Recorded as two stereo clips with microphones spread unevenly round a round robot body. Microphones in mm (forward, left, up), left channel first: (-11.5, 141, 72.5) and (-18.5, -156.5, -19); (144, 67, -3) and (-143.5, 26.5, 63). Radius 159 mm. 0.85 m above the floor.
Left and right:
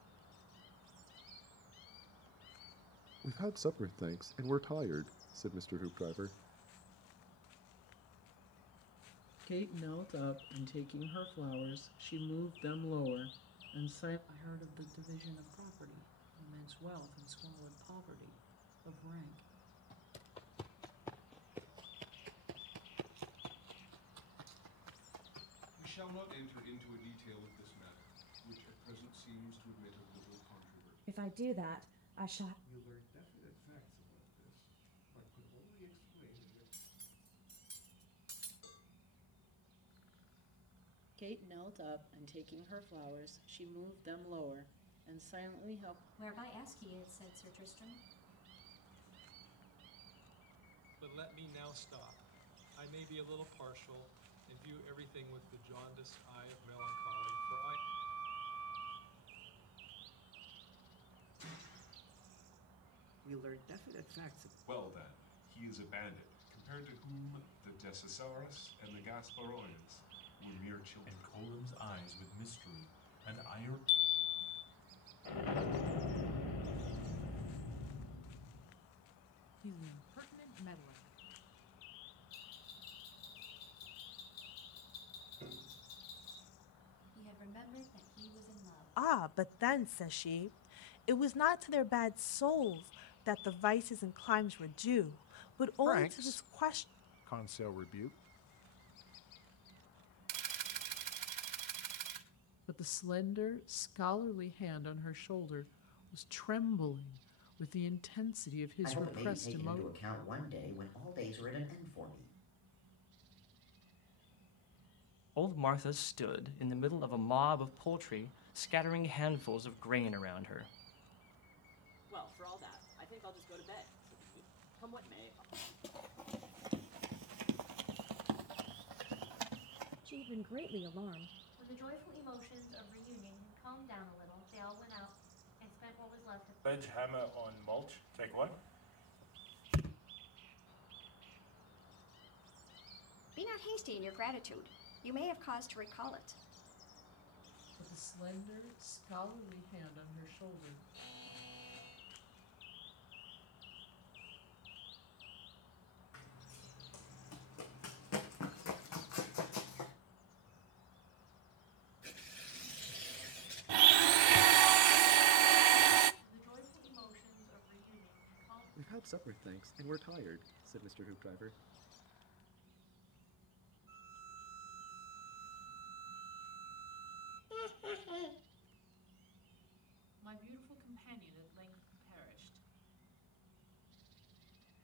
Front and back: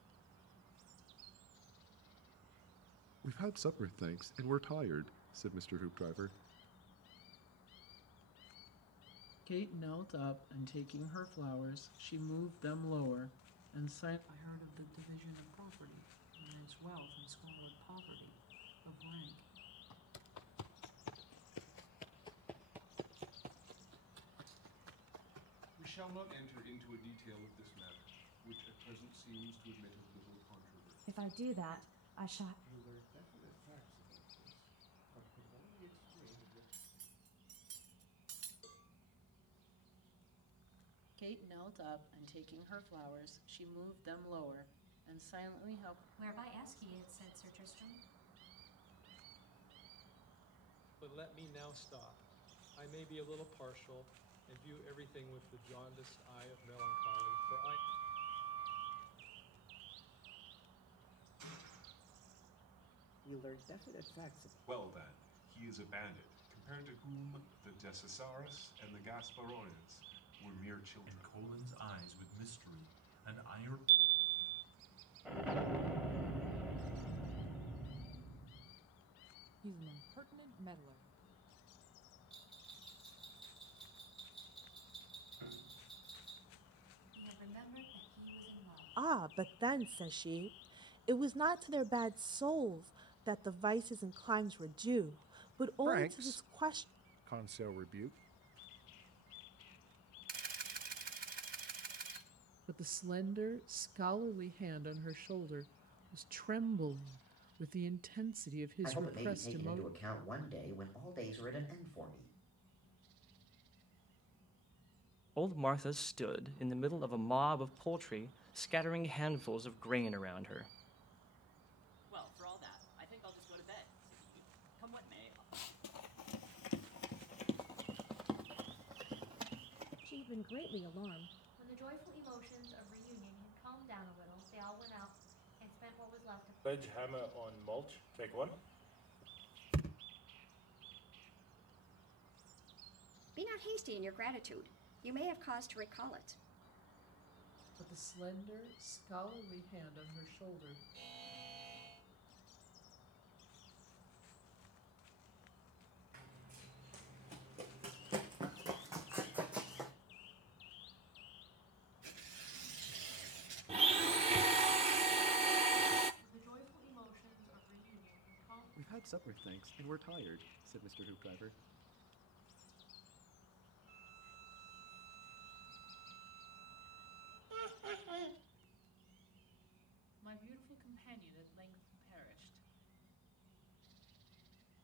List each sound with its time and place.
3.2 s a man speaking: 140° right, 0.7 m
9.5 s a woman speaking: 25° left, 0.9 m
14.3 s a woman speaking: 140° right, 3 m
19.9 s footsteps: 35° left, 1.8 m; by 26.7 s 135° right, 3.5 m
25.8 s a man speaking: 110° left, 6.5 m
31.1 s a woman speaking: 130° right, 0.9 m
32.6 s a man speaking: 120° left, 7 m
36.7 s cutlery clinking: 175° right, 6 m
38.6 s a cowbell: 80° left, 5 m
41.2 s a woman speaking: 150° right, 1.7 m
46.2 s a woman speaking: 160° left, 6.5 m
51.0 s a man speaking: 75° right, 1.7 m
56.8 s a flute: 135° right, 2 m
61.4 s a gunshot: 160° left, 8.5 m
63.2 s a man speaking: 65° right, 1.3 m
64.7 s a man speaking: 105° left, 4.5 m
71.1 s a man speaking: 150° left, 4 m
73.9 s a chime: 155° left, 1.4 m
75.2 s an explosion: 100° left, 4 m
79.6 s a woman speaking: 105° left, 0.9 m
82.3 s a bell: 100° left, 10 m
85.4 s a piano: 165° right, 3 m
87.2 s a woman speaking: 160° left, 6 m
89.0 s a woman speaking: 105° left, 0.6 m
95.8 s a man speaking: 130° left, 0.6 m
100.3 s a camera shutter: 105° right, 3 m
102.7 s a woman speaking: 120° left, 0.7 m
108.8 s a man speaking: 95° left, 5 m
115.4 s a man speaking: 85° left, 0.9 m
122.1 s a man speaking: 170° left, 3 m
125.5 s running footsteps: 45° left, 1.4 m; by 129.9 s 105° right, 2.5 m
130.1 s a woman speaking: 45° right, 0.6 m
131.6 s a woman speaking: 130° left, 6.5 m
136.7 s hammering: 95° right, 3 m
143.4 s a woman speaking: 130° left, 1.7 m
147.8 s a woman speaking: 105° left, 5 m
150.9 s a buzzer: 130° left, 8.5 m
156.1 s running footsteps: 130° left, 4 m; by 159.9 s 100° left, 2.5 m
162.0 s tearing paper: 175° left, 7.5 m
163.7 s a blender: 110° right, 0.7 m
166.2 s a woman speaking: 85° left, 7 m
168.8 s a man speaking: 130° right, 0.8 m
173.9 s a violin: 105° right, 3 m
177.5 s laughter: 165° left, 3 m
180.2 s a woman speaking: 120° right, 3.5 m